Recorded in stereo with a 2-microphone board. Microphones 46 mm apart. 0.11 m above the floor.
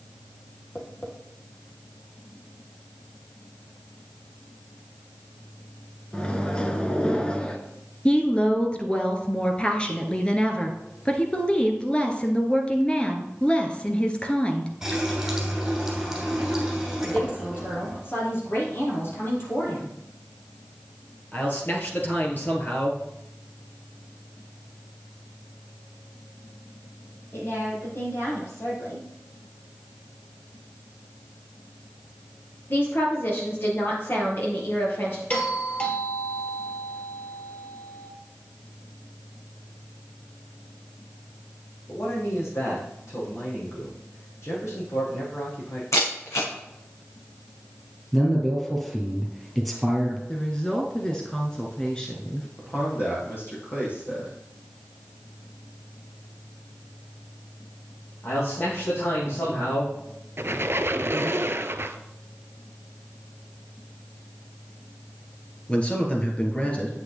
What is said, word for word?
He loathed wealth more passionately than ever, but he believed less in the working man, less in his kind. The big sea turtle saw these great animals coming toward him. I'll snatch the time somehow. It narrowed the thing down absurdly. These propositions did not sound in the ear of French. But what I mean is that, till the mining boom, Jefferson Thorpe never occupied... Then the baleful fiend inspired... The result of his consultation... Upon that, Mister Clay said... I'll snatch the time somehow. When some of them have been granted,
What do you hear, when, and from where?
0.8 s tapping: 45° left (ahead or behind), 1.9 m
6.1 s a microwave: 20° left (ahead or behind), 0.9 m
8.1 s a woman speaking: 25° left (ahead or behind), 1.3 m
14.8 s a running tap: centre (ahead or behind), 2.5 m
17.0 s a woman speaking: 50° left (ahead or behind), 3.5 m
21.3 s a man speaking: 40° left (ahead or behind), 2.0 m
27.3 s a woman speaking: 60° left (ahead or behind), 4 m
32.7 s a woman speaking: 50° left (ahead or behind), 3 m
35.3 s a doorbell: 25° left (ahead or behind), 3 m
41.9 s a man speaking: 65° left (ahead or behind), 4 m
45.9 s a camera shutter: 80° left, 5 m
48.1 s a man speaking: centre (ahead or behind), 2.5 m
50.3 s a woman speaking: 15° left (ahead or behind), 1.2 m
52.6 s a man speaking: 55° left (ahead or behind), 5 m
58.2 s a man speaking: 55° left (ahead or behind), 3.5 m
60.4 s a squeak: 55° right (ahead or behind), 0.6 m
65.7 s a man speaking: 25° left (ahead or behind), 2 m